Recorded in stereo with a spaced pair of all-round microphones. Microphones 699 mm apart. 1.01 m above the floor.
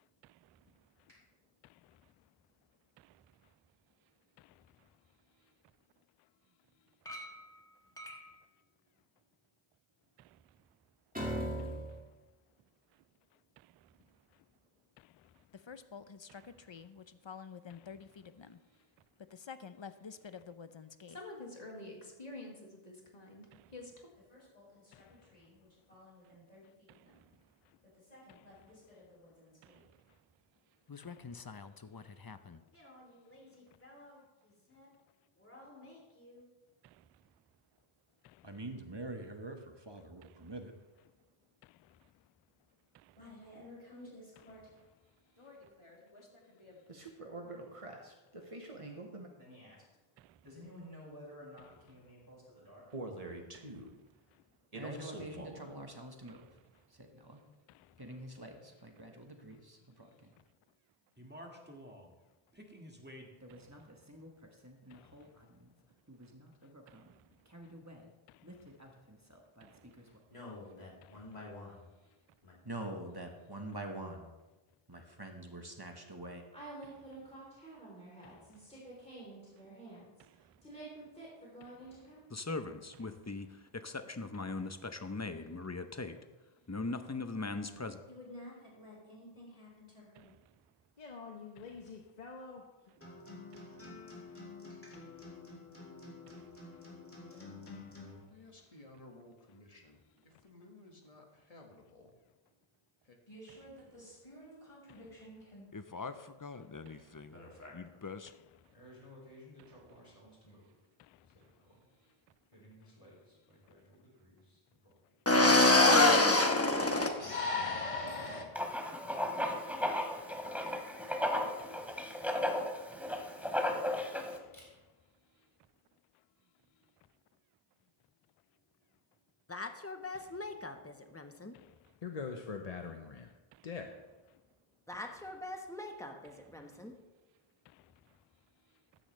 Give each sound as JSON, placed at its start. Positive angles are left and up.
{"t": 1.1, "sound": "a finger snap", "side_deg": -40, "distance_m": 5.5}
{"t": 7.0, "sound": "a clink", "side_deg": 5, "distance_m": 1.3}
{"t": 11.2, "sound": "a piano", "side_deg": -10, "distance_m": 2.0}
{"t": 15.5, "sound": "a woman speaking", "side_deg": 45, "distance_m": 0.6}
{"t": 21.1, "sound": "a woman speaking", "side_deg": 70, "distance_m": 2.0}
{"t": 24.2, "sound": "a woman speaking", "side_deg": 75, "distance_m": 5.5}
{"t": 30.9, "sound": "a man speaking", "side_deg": 35, "distance_m": 0.6}
{"t": 32.7, "sound": "a woman speaking", "side_deg": 20, "distance_m": 3.0}
{"t": 38.4, "sound": "a man speaking", "side_deg": -35, "distance_m": 1.0}
{"t": 43.2, "sound": "a woman speaking", "side_deg": 70, "distance_m": 6.0}
{"t": 45.4, "sound": "a woman speaking", "side_deg": 45, "distance_m": 2.5}
{"t": 46.9, "sound": "a man speaking", "side_deg": -50, "distance_m": 1.1}
{"t": 49.4, "sound": "a man speaking", "side_deg": -30, "distance_m": 5.5}
{"t": 52.9, "sound": "a man speaking", "side_deg": -60, "distance_m": 1.4}
{"t": 54.7, "sound": "a man speaking", "side_deg": -35, "distance_m": 1.3}
{"t": 61.2, "sound": "a man speaking", "side_deg": -15, "distance_m": 1.7}
{"t": 63.4, "sound": "a man speaking", "side_deg": -25, "distance_m": 1.1}
{"t": 70.3, "sound": "a man speaking", "side_deg": 75, "distance_m": 3.0}
{"t": 72.7, "sound": "a man speaking", "side_deg": -35, "distance_m": 1.3}
{"t": 76.5, "sound": "a woman speaking", "side_deg": 10, "distance_m": 3.0}
{"t": 82.3, "sound": "a man speaking", "side_deg": 25, "distance_m": 0.7}
{"t": 88.1, "sound": "a woman speaking", "side_deg": 60, "distance_m": 4.0}
{"t": 91.0, "sound": "a woman speaking", "side_deg": 75, "distance_m": 1.1}
{"t": 93.0, "sound": "a guitar", "side_deg": 20, "distance_m": 2.5}
{"t": 98.3, "sound": "a man speaking", "side_deg": 60, "distance_m": 1.8}
{"t": 103.3, "sound": "a woman speaking", "side_deg": 50, "distance_m": 5.5}
{"t": 105.7, "sound": "a man speaking", "side_deg": 30, "distance_m": 0.5}
{"t": 107.3, "sound": "a man speaking", "side_deg": 25, "distance_m": 2.5}
{"t": 108.7, "sound": "a man speaking", "side_deg": 55, "distance_m": 4.5}
{"t": 115.3, "sound": "a drill", "side_deg": 20, "distance_m": 1.0}
{"t": 117.2, "sound": "a shout", "side_deg": 50, "distance_m": 1.8}
{"t": 118.5, "sound": "writing", "side_deg": 0, "distance_m": 1.1}
{"t": 124.5, "sound": "a camera shutter", "side_deg": 50, "distance_m": 3.5}
{"t": 129.5, "sound": "a woman speaking", "side_deg": 20, "distance_m": 0.8}
{"t": 132.0, "sound": "a man speaking", "side_deg": 60, "distance_m": 0.9}
{"t": 134.9, "sound": "a woman speaking", "side_deg": 5, "distance_m": 1.2}